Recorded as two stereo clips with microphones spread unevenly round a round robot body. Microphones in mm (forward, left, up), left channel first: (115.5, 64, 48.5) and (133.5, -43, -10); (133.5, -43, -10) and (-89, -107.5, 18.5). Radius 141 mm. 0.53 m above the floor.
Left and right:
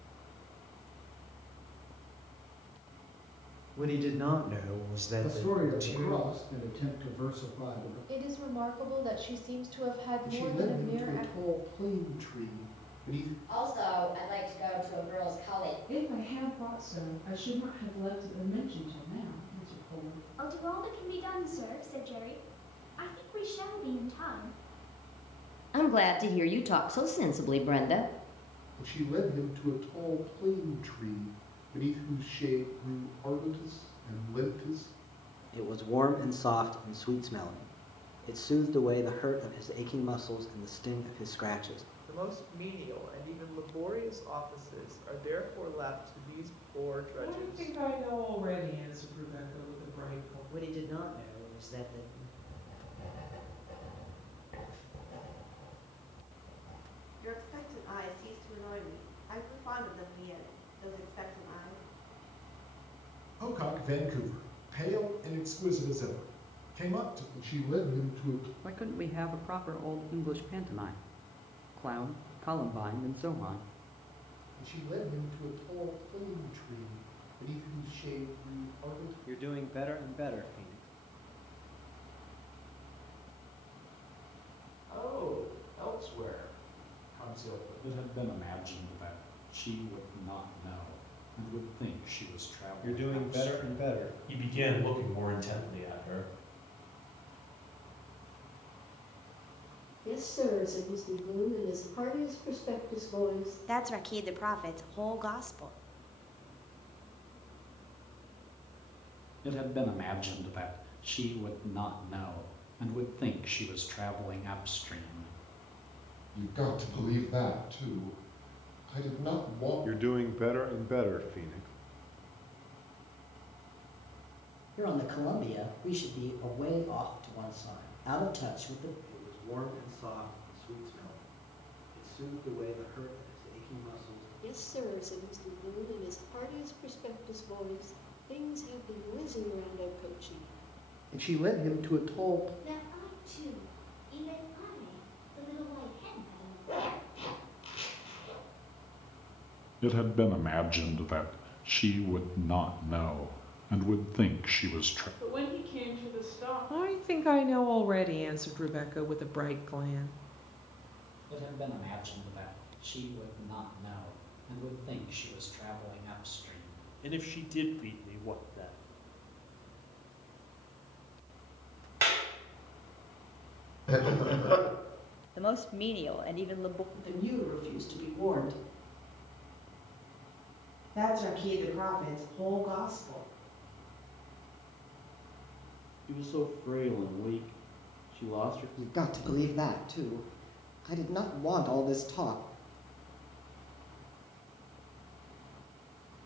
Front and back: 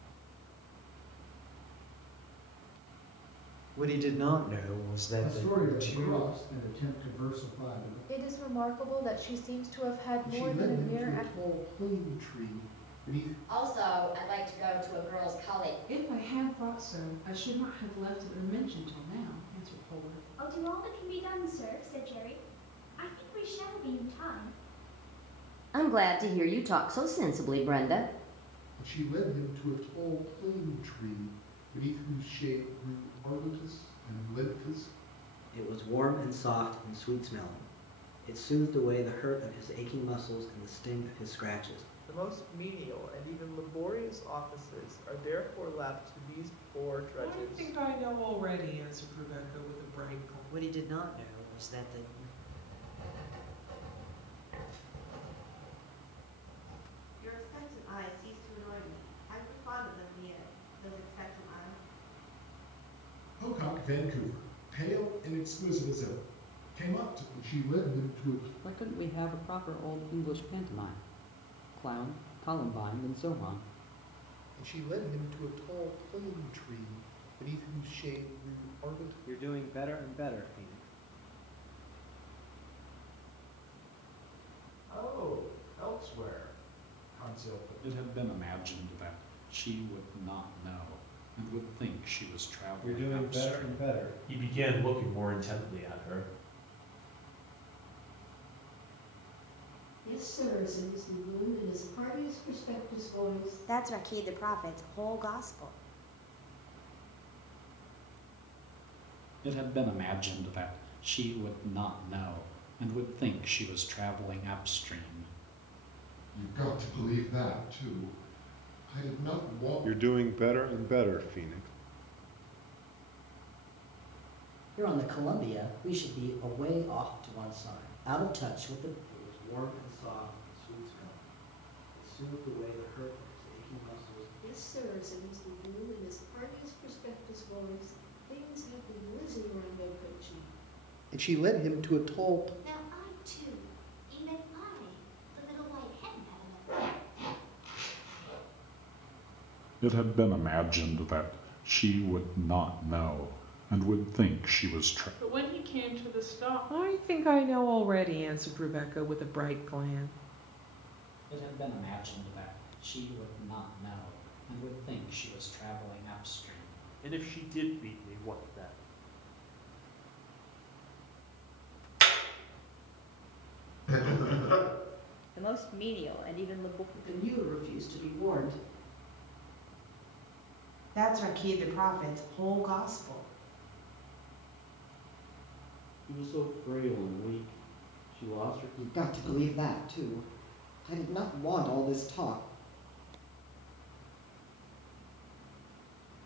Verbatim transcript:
What he did not know was that the story of the cross, an attempt to versify the... It is remarkable that she seems to have had more than a mere... She led him to a tall plane tree. Also, I'd like to go to a girls' college. If I had thought so, I should not have left it unmentioned till now, answered Polar. I'll do all that can be done, sir, said Jerry. I think we shall be in time. I'm glad to hear you talk so sensibly, Brenda. She led him to a tall plane tree, beneath whose shade grew arbutus and lentus. It was warm and soft and sweet-smelling. It soothed away the hurt of his aching muscles and the sting of his scratches. The most menial and even laborious offices are therefore left to these poor drudges. I think I know already, answered Rebecca with a bright gulp. What he did not know was that the... Your expectant eyes cease to annoy me. I grew fond of them in the end, those expectant eyes. Pocock Vancouver, pale and exquisite as ever, came up to and she led him to it. Why couldn't we have a proper old English pantomime? Clown, Columbine, and so on. And she led him to a tall plane tree, beneath whose shade grew arbutus. You're doing better and better, Phoenix. Oh, elsewhere. It had been imagined that she would not know and would think she was traveling. You're doing better and better. He began looking more intently at her. Yes, sir, said Mister Bloom in his heartiest prospectus voice. That's Rakid the Prophet's whole gospel. It had been imagined that she would not know and would think she was traveling upstream. You've got to believe that, too. I did not want... You're doing better and better, Phoenix. Here on the Columbia, we should be away off to one side, out of touch with the... It was warm and soft and sweet-smelling. It soothed away the hurt of his aching muscles. Yes, sir, said Mister Bloom in his heartiest prospectus voice. Things have been whizzing around our coaching. And she led him to a tall... Now I, too. Even I, the little white hen. It had been imagined that she would not know and would think she was tra- But when he came to the stop... I think I know already, answered Rebecca with a bright glance. It had been imagined that she would not know and would think she was traveling upstream. And if she did beat me, what then? The most menial and even laborious. And you refuse to be warned. That's Rakid the Prophet's whole gospel. She was so frail and weak. She lost her... You've got to believe that, too. I did not want all this talk.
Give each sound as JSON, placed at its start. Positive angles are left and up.
{"t": 3.8, "sound": "a man speaking", "azimuth_deg": -140, "distance_m": 1.6}
{"t": 5.2, "sound": "a man speaking", "azimuth_deg": 60, "distance_m": 5.0}
{"t": 8.1, "sound": "a woman speaking", "azimuth_deg": -60, "distance_m": 2.5}
{"t": 10.2, "sound": "a man speaking", "azimuth_deg": 65, "distance_m": 3.5}
{"t": 13.5, "sound": "a woman speaking", "azimuth_deg": 150, "distance_m": 4.0}
{"t": 15.9, "sound": "a woman speaking", "azimuth_deg": -170, "distance_m": 3.5}
{"t": 20.4, "sound": "a woman speaking", "azimuth_deg": 40, "distance_m": 5.0}
{"t": 25.7, "sound": "a woman speaking", "azimuth_deg": 115, "distance_m": 0.7}
{"t": 28.8, "sound": "a man speaking", "azimuth_deg": 25, "distance_m": 4.5}
{"t": 35.5, "sound": "a man speaking", "azimuth_deg": 25, "distance_m": 1.4}
{"t": 42.1, "sound": "a woman speaking", "azimuth_deg": -55, "distance_m": 1.6}
{"t": 47.2, "sound": "a woman speaking", "azimuth_deg": -150, "distance_m": 3.0}
{"t": 50.5, "sound": "a man speaking", "azimuth_deg": -150, "distance_m": 1.4}
{"t": 52.4, "sound": "writing", "azimuth_deg": 155, "distance_m": 1.9}
{"t": 57.2, "sound": "a woman speaking", "azimuth_deg": 40, "distance_m": 4.5}
{"t": 63.4, "sound": "a man speaking", "azimuth_deg": -25, "distance_m": 4.0}
{"t": 67.3, "sound": "a man speaking", "azimuth_deg": 45, "distance_m": 4.5}
{"t": 68.6, "sound": "a man speaking", "azimuth_deg": -40, "distance_m": 1.1}
{"t": 74.6, "sound": "a man speaking", "azimuth_deg": -105, "distance_m": 1.9}
{"t": 79.3, "sound": "a man speaking", "azimuth_deg": -40, "distance_m": 1.0}
{"t": 84.9, "sound": "a man speaking", "azimuth_deg": 55, "distance_m": 5.0}
{"t": 87.8, "sound": "a man speaking", "azimuth_deg": -170, "distance_m": 1.4}
{"t": 92.8, "sound": "a man speaking", "azimuth_deg": 85, "distance_m": 2.5}
{"t": 94.3, "sound": "a man speaking", "azimuth_deg": 105, "distance_m": 2.5}
{"t": 100.0, "sound": "a woman speaking", "azimuth_deg": 30, "distance_m": 2.5}
{"t": 103.7, "sound": "a woman speaking", "azimuth_deg": -40, "distance_m": 1.0}
{"t": 109.4, "sound": "a man speaking", "azimuth_deg": -135, "distance_m": 1.3}
{"t": 116.3, "sound": "a man speaking", "azimuth_deg": 55, "distance_m": 4.0}
{"t": 119.8, "sound": "a man speaking", "azimuth_deg": -115, "distance_m": 0.8}
{"t": 124.8, "sound": "a man speaking", "azimuth_deg": 135, "distance_m": 1.5}
{"t": 129.1, "sound": "a man speaking", "azimuth_deg": -5, "distance_m": 5.0}
{"t": 134.4, "sound": "a woman speaking", "azimuth_deg": 60, "distance_m": 1.7}
{"t": 141.1, "sound": "a man speaking", "azimuth_deg": -110, "distance_m": 1.2}
{"t": 142.6, "sound": "a woman speaking", "azimuth_deg": 170, "distance_m": 3.0}
{"t": 146.7, "sound": "a zipper", "azimuth_deg": 75, "distance_m": 4.0}
{"t": 149.8, "sound": "a man speaking", "azimuth_deg": -90, "distance_m": 0.6}
{"t": 155.2, "sound": "a woman speaking", "azimuth_deg": -145, "distance_m": 1.9}
{"t": 156.7, "sound": "a woman speaking", "azimuth_deg": -70, "distance_m": 0.6}
{"t": 161.3, "sound": "a man speaking", "azimuth_deg": -40, "distance_m": 2.5}
{"t": 167.0, "sound": "a man speaking", "azimuth_deg": 90, "distance_m": 0.9}
{"t": 172.0, "sound": "a clap", "azimuth_deg": -140, "distance_m": 2.5}
{"t": 173.9, "sound": "laughter", "azimuth_deg": 45, "distance_m": 1.9}
{"t": 175.4, "sound": "a woman speaking", "azimuth_deg": 55, "distance_m": 0.8}
{"t": 176.9, "sound": "a woman speaking", "azimuth_deg": 55, "distance_m": 4.5}
{"t": 180.9, "sound": "a woman speaking", "azimuth_deg": -155, "distance_m": 3.5}
{"t": 186.1, "sound": "a man speaking", "azimuth_deg": 65, "distance_m": 1.1}
{"t": 188.8, "sound": "a man speaking", "azimuth_deg": 25, "distance_m": 1.2}